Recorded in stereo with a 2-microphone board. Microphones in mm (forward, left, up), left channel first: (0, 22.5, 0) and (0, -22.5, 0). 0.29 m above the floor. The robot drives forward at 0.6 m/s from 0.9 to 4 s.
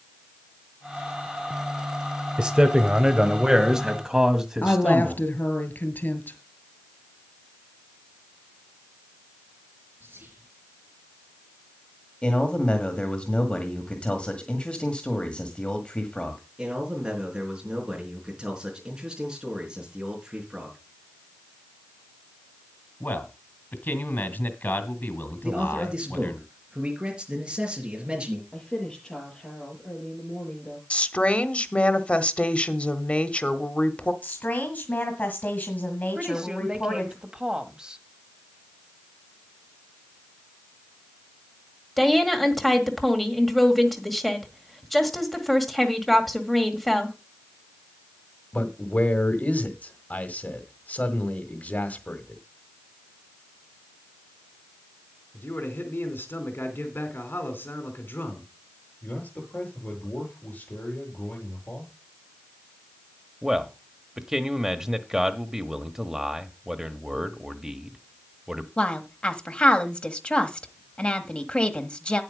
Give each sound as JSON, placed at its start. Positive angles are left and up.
{"t": 2.4, "sound": "a man speaking", "side_deg": -20, "distance_m": 0.9}
{"t": 4.6, "sound": "a woman speaking", "side_deg": 50, "distance_m": 2.0}
{"t": 10.0, "sound": "whispering", "side_deg": -55, "distance_m": 2.5}
{"t": 12.2, "sound": "a man speaking", "side_deg": 25, "distance_m": 1.6}
{"t": 16.6, "sound": "a man speaking", "side_deg": -20, "distance_m": 4.5}
{"t": 23.0, "sound": "a man speaking", "side_deg": 55, "distance_m": 1.9}
{"t": 25.4, "sound": "a man speaking", "side_deg": -25, "distance_m": 4.5}
{"t": 28.5, "sound": "a woman speaking", "side_deg": 20, "distance_m": 7.0}
{"t": 30.9, "sound": "a woman speaking", "side_deg": 30, "distance_m": 1.0}
{"t": 34.2, "sound": "a woman speaking", "side_deg": 50, "distance_m": 1.8}
{"t": 36.1, "sound": "a woman speaking", "side_deg": -20, "distance_m": 1.4}
{"t": 42.0, "sound": "a woman speaking", "side_deg": 5, "distance_m": 1.8}
{"t": 48.5, "sound": "a man speaking", "side_deg": 40, "distance_m": 1.5}
{"t": 55.3, "sound": "a man speaking", "side_deg": 65, "distance_m": 3.0}
{"t": 59.0, "sound": "a man speaking", "side_deg": 45, "distance_m": 6.5}
{"t": 63.4, "sound": "a man speaking", "side_deg": -10, "distance_m": 1.0}
{"t": 68.8, "sound": "a woman speaking", "side_deg": 30, "distance_m": 1.3}